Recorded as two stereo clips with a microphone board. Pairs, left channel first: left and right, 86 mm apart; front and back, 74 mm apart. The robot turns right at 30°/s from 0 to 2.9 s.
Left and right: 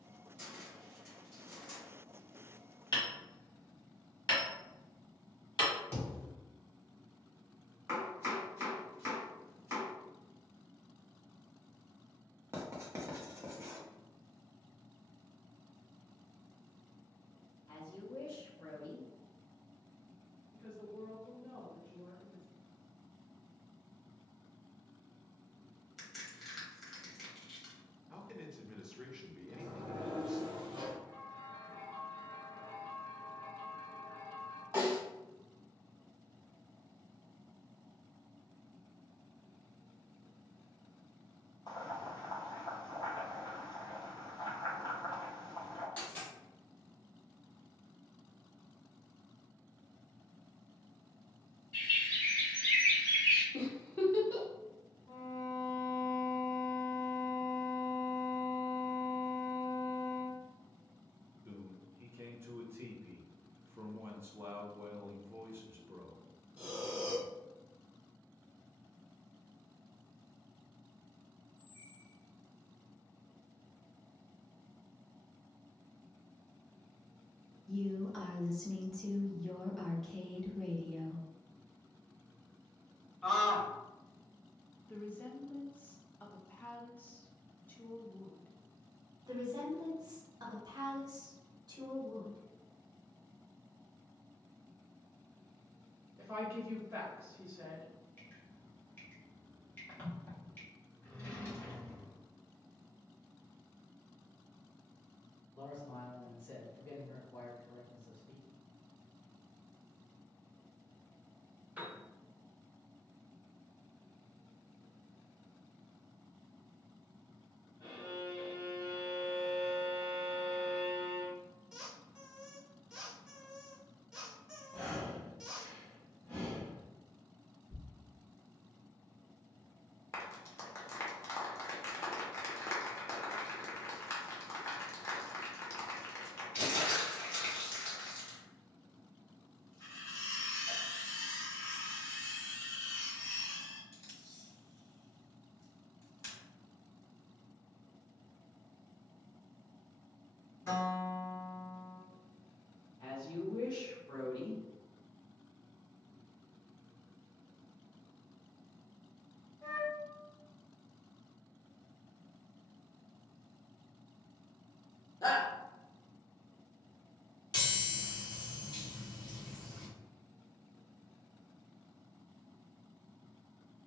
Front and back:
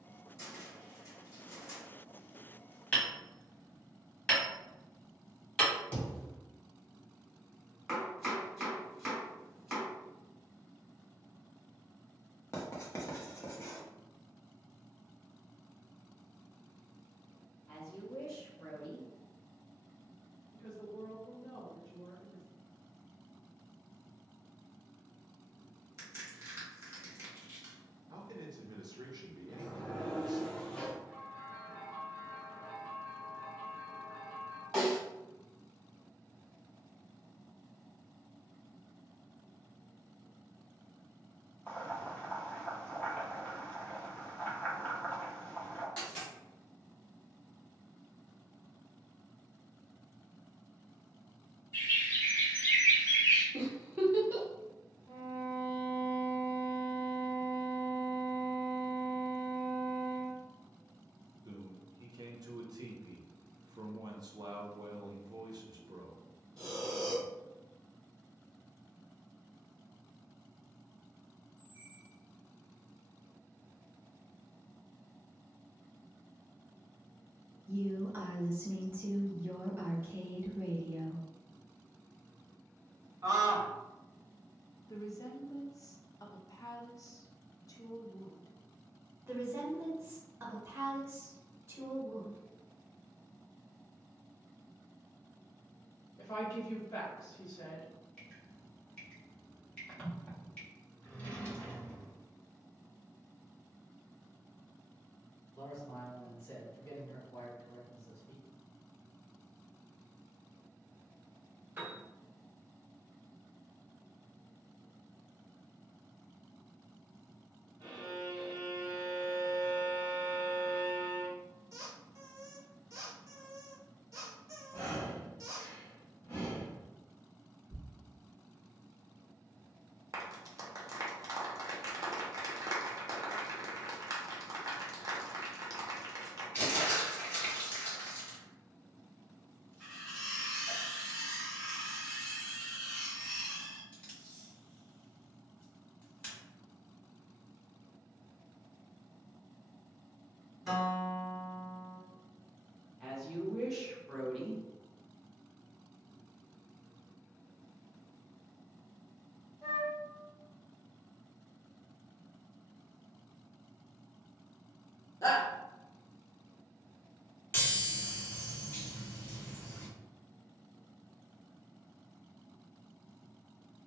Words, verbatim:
As you wish, Brody. Because the world will know that you are innocent. How can its administration be anything but innocent? Dude, he came to a teepee, from whence loud wailing voices broke. You are listening to Your Arcade Radio. Ah! The resemblance of a palace to a wood. The resemblance of a palace to a wood. If I give you facts, he said. Laura smiled and then said, forgetting her acquired correctness of speaking. As you wish, Brody. Ah!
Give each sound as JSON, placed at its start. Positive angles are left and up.
{"t": 0.4, "sound": "a cupboard door", "azimuth_deg": -25, "distance_m": 1.6}
{"t": 2.9, "sound": "hammering", "azimuth_deg": 75, "distance_m": 1.0}
{"t": 5.9, "sound": "a thud", "azimuth_deg": 45, "distance_m": 1.7}
{"t": 7.9, "sound": "chopping", "azimuth_deg": -90, "distance_m": 1.6}
{"t": 12.5, "sound": "writing", "azimuth_deg": -40, "distance_m": 0.6}
{"t": 17.7, "sound": "a woman speaking", "azimuth_deg": 45, "distance_m": 0.6}
{"t": 20.5, "sound": "a woman speaking", "azimuth_deg": 25, "distance_m": 0.8}
{"t": 26.0, "sound": "a crack", "azimuth_deg": 175, "distance_m": 1.0}
{"t": 28.1, "sound": "a man speaking", "azimuth_deg": -170, "distance_m": 0.5}
{"t": 29.5, "sound": "a sliding door", "azimuth_deg": -75, "distance_m": 0.6}
{"t": 31.0, "sound": "a bell", "azimuth_deg": 120, "distance_m": 1.4}
{"t": 34.7, "sound": "a snare drum", "azimuth_deg": -75, "distance_m": 1.6}
{"t": 41.7, "sound": "boiling", "azimuth_deg": 70, "distance_m": 0.6}
{"t": 46.0, "sound": "a dropped coin", "azimuth_deg": 55, "distance_m": 1.2}
{"t": 51.7, "sound": "a bird", "azimuth_deg": 35, "distance_m": 1.3}
{"t": 53.5, "sound": "a giggle", "azimuth_deg": 140, "distance_m": 0.7}
{"t": 55.1, "sound": "a violin", "azimuth_deg": 60, "distance_m": 1.2}
{"t": 61.5, "sound": "a man speaking", "azimuth_deg": -150, "distance_m": 0.6}
{"t": 66.6, "sound": "breathing", "azimuth_deg": -60, "distance_m": 1.3}
{"t": 71.6, "sound": "a squeak", "azimuth_deg": 135, "distance_m": 0.8}
{"t": 77.7, "sound": "a woman speaking", "azimuth_deg": 175, "distance_m": 0.6}
{"t": 83.2, "sound": "a scream", "azimuth_deg": 175, "distance_m": 0.8}
{"t": 84.9, "sound": "a woman speaking", "azimuth_deg": 25, "distance_m": 0.5}
{"t": 89.3, "sound": "a woman speaking", "azimuth_deg": -125, "distance_m": 0.9}
{"t": 96.2, "sound": "a woman speaking", "azimuth_deg": -35, "distance_m": 1.1}
{"t": 98.2, "sound": "dripping", "azimuth_deg": 60, "distance_m": 1.0}
{"t": 101.0, "sound": "a drawer", "azimuth_deg": 40, "distance_m": 1.7}
{"t": 105.5, "sound": "a man speaking", "azimuth_deg": 40, "distance_m": 1.2}
{"t": 111.8, "sound": "a piano", "azimuth_deg": -145, "distance_m": 0.8}
{"t": 117.8, "sound": "a violin", "azimuth_deg": 55, "distance_m": 1.1}
{"t": 121.7, "sound": "a squeak", "azimuth_deg": -170, "distance_m": 0.8}
{"t": 124.7, "sound": "breathing", "azimuth_deg": 30, "distance_m": 1.3}
{"t": 127.7, "sound": "a thud", "azimuth_deg": -110, "distance_m": 1.8}
{"t": 130.1, "sound": "a clap", "azimuth_deg": 145, "distance_m": 0.6}
{"t": 136.5, "sound": "crumpling", "azimuth_deg": 40, "distance_m": 1.7}
{"t": 139.8, "sound": "cutlery clinking", "azimuth_deg": 85, "distance_m": 1.1}
{"t": 143.9, "sound": "tape being pulled", "azimuth_deg": 60, "distance_m": 1.2}
{"t": 150.7, "sound": "a guitar", "azimuth_deg": 95, "distance_m": 1.5}
{"t": 153.0, "sound": "a woman speaking", "azimuth_deg": 90, "distance_m": 0.7}
{"t": 159.6, "sound": "a flute", "azimuth_deg": 70, "distance_m": 1.6}
{"t": 165.2, "sound": "a shout", "azimuth_deg": 45, "distance_m": 0.9}
{"t": 167.5, "sound": "a chime", "azimuth_deg": 60, "distance_m": 0.7}